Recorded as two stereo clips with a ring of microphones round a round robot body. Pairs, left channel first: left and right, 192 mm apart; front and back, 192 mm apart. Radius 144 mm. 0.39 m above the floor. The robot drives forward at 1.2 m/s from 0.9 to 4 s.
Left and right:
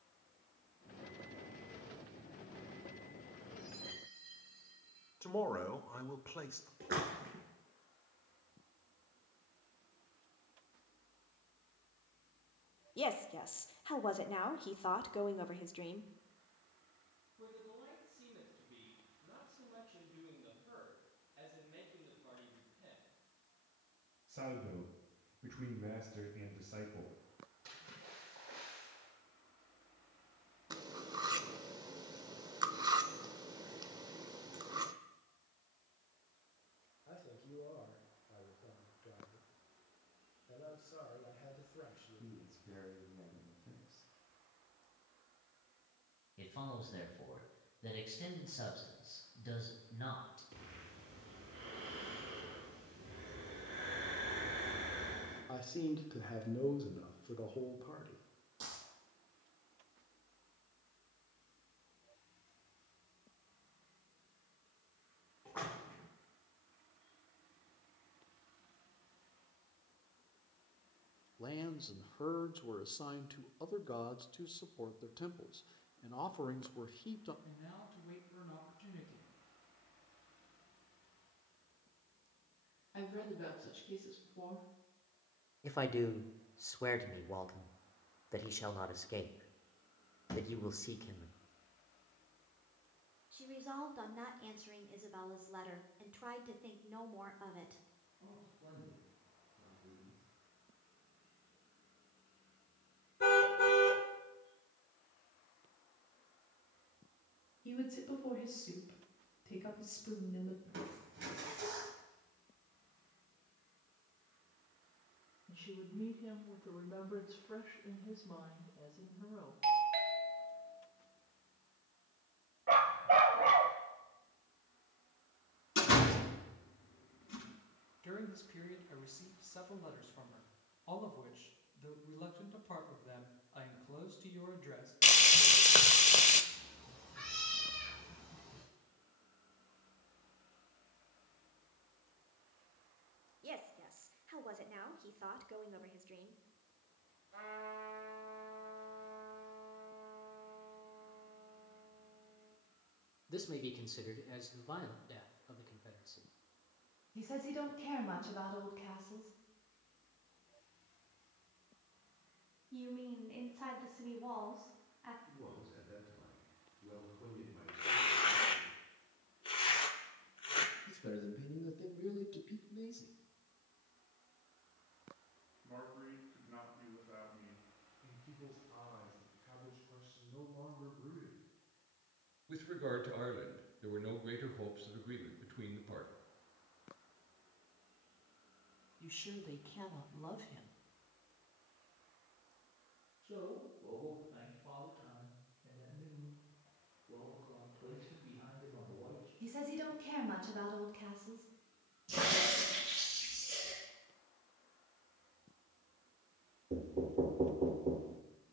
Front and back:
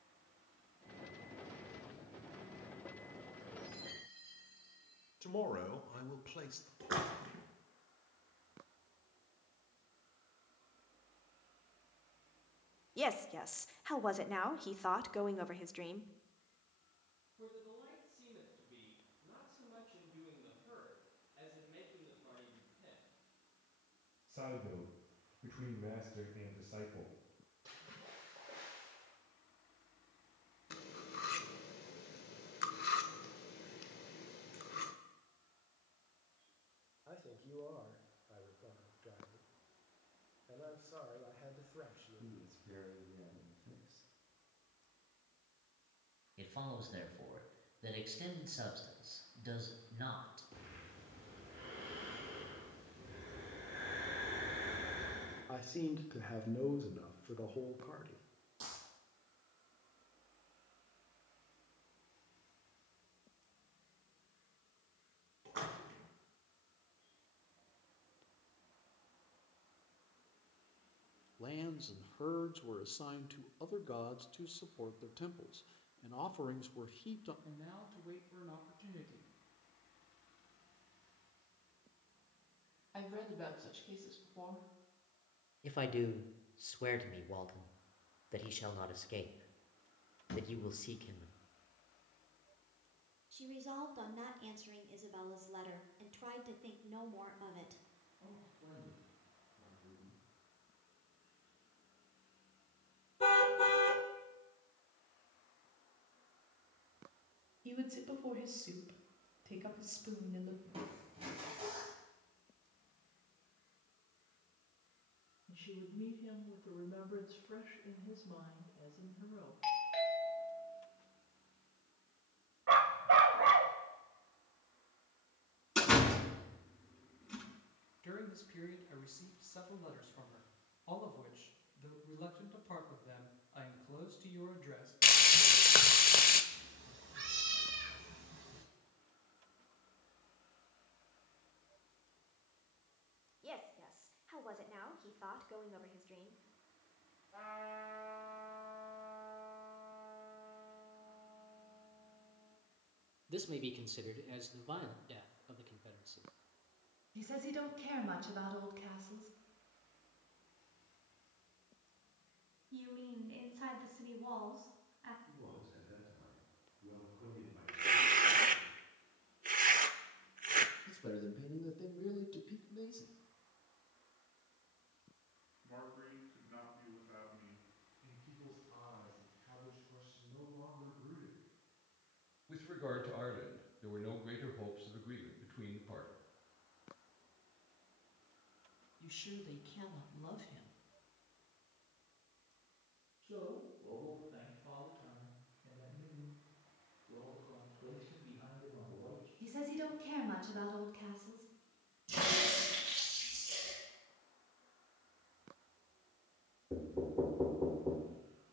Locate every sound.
3.6 s a chime: 120° right, 9 m; by 5.1 s 125° right, 9.5 m
5.2 s a man speaking: 15° left, 1.4 m
6.8 s a splash: 145° right, 2.5 m
13.0 s a woman speaking: 85° left, 0.9 m
17.4 s a man speaking: 135° right, 6 m
24.3 s a man speaking: 125° right, 2 m
27.6 s a splash: 115° right, 7.5 m
30.7 s cutlery clinking: 20° right, 0.9 m
37.1 s a man speaking: 105° left, 2 m
42.2 s a man speaking: straight behind, 3 m
46.4 s a man speaking: 145° left, 3 m
50.5 s breathing: 120° right, 8 m
55.5 s a man speaking: 65° left, 1.5 m
58.6 s a dropped coin: 140° right, 1.9 m
65.5 s a splash: 175° left, 3.5 m
71.4 s a man speaking: 40° left, 1.0 m
77.4 s a woman speaking: 110° left, 5 m
82.9 s a woman speaking: 90° left, 3.5 m
85.6 s a man speaking: 20° left, 1.4 m
90.3 s a thud: 20° left, 3.5 m
93.3 s a woman speaking: 165° right, 1.4 m
98.2 s a man speaking: 145° right, 8 m
103.2 s a car horn: 55° left, 2.5 m
107.7 s a woman speaking: 140° left, 2.5 m
110.7 s crushing: 115° right, 2.5 m
115.5 s a woman speaking: 15° left, 4.5 m
119.6 s a doorbell: 90° right, 3 m
122.7 s a dog barking: 150° right, 0.8 m
125.8 s a door slam: 90° left, 7.5 m
128.0 s a man speaking: 40° left, 4.5 m
135.0 s frying: 40° left, 1.0 m
136.5 s a cat meowing: 175° left, 1.7 m
143.4 s a woman speaking: 95° right, 1.0 m
147.3 s a trumpet: 95° right, 2.5 m
153.3 s a man speaking: 150° left, 1.2 m
157.2 s a woman speaking: 165° left, 2 m
162.7 s a woman speaking: 175° right, 3 m
165.3 s a man speaking: straight behind, 7.5 m
167.7 s tearing paper: 150° left, 0.8 m
170.9 s a man speaking: 65° left, 4 m
175.6 s a man speaking: 170° right, 7 m
178.0 s a man speaking: 170° right, 7 m
182.5 s a man speaking: 95° right, 2.5 m
189.0 s a woman speaking: 10° left, 3 m
193.2 s a man speaking: 160° right, 8.5 m
199.4 s a woman speaking: 140° right, 2.5 m
202.1 s a crack: 160° right, 8.5 m
206.7 s knocking: 105° right, 1.4 m